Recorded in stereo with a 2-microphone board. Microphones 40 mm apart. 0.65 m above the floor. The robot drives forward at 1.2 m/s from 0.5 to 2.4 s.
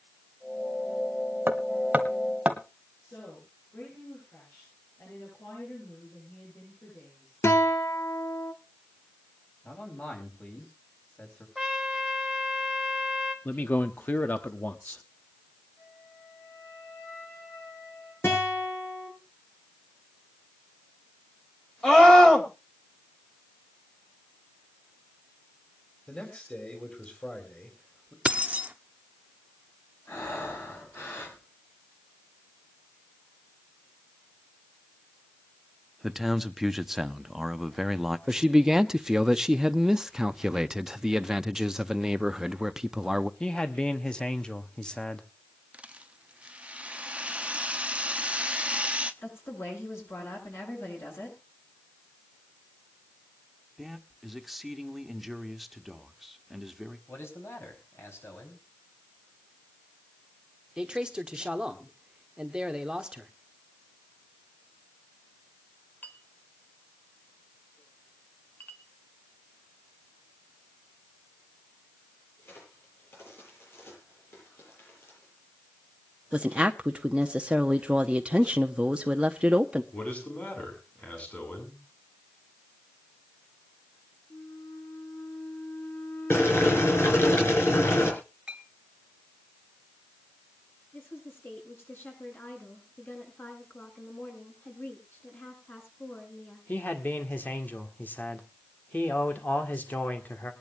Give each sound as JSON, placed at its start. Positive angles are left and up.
{"t": 1.5, "sound": "hammering", "side_deg": -55, "distance_m": 1.2}
{"t": 3.0, "sound": "a woman speaking", "side_deg": 75, "distance_m": 9.0}
{"t": 7.4, "sound": "a guitar", "side_deg": 80, "distance_m": 1.3}
{"t": 9.6, "sound": "a man speaking", "side_deg": 45, "distance_m": 4.0}
{"t": 11.6, "sound": "a trumpet", "side_deg": -10, "distance_m": 3.0}
{"t": 13.4, "sound": "a man speaking", "side_deg": 45, "distance_m": 0.8}
{"t": 15.8, "sound": "a flute", "side_deg": 45, "distance_m": 10.0}
{"t": 18.2, "sound": "a guitar", "side_deg": 65, "distance_m": 7.0}
{"t": 21.8, "sound": "a scream", "side_deg": 15, "distance_m": 3.5}
{"t": 26.1, "sound": "a man speaking", "side_deg": 30, "distance_m": 3.5}
{"t": 28.2, "sound": "keys jangling", "side_deg": -30, "distance_m": 0.8}
{"t": 30.1, "sound": "breathing", "side_deg": 65, "distance_m": 4.5}
{"t": 36.0, "sound": "a man speaking", "side_deg": -5, "distance_m": 0.7}
{"t": 38.3, "sound": "a man speaking", "side_deg": -10, "distance_m": 0.5}
{"t": 43.4, "sound": "a man speaking", "side_deg": 20, "distance_m": 1.0}
{"t": 45.7, "sound": "a rattle", "side_deg": -25, "distance_m": 0.7}
{"t": 49.2, "sound": "a woman speaking", "side_deg": 65, "distance_m": 7.5}
{"t": 53.8, "sound": "a man speaking", "side_deg": 0, "distance_m": 1.4}
{"t": 57.1, "sound": "a man speaking", "side_deg": 70, "distance_m": 4.5}
{"t": 60.8, "sound": "a man speaking", "side_deg": -20, "distance_m": 1.3}
{"t": 66.0, "sound": "a clink", "side_deg": 40, "distance_m": 1.7}
{"t": 72.4, "sound": "a crack", "side_deg": 60, "distance_m": 9.5}
{"t": 76.3, "sound": "a woman speaking", "side_deg": -25, "distance_m": 0.7}
{"t": 79.9, "sound": "a man speaking", "side_deg": 35, "distance_m": 6.5}
{"t": 84.3, "sound": "a flute", "side_deg": 50, "distance_m": 2.5}
{"t": 86.3, "sound": "boiling", "side_deg": 70, "distance_m": 3.5}
{"t": 88.5, "sound": "a clink", "side_deg": -20, "distance_m": 2.0}
{"t": 90.9, "sound": "a woman speaking", "side_deg": 50, "distance_m": 7.0}
{"t": 96.7, "sound": "a man speaking", "side_deg": 45, "distance_m": 1.9}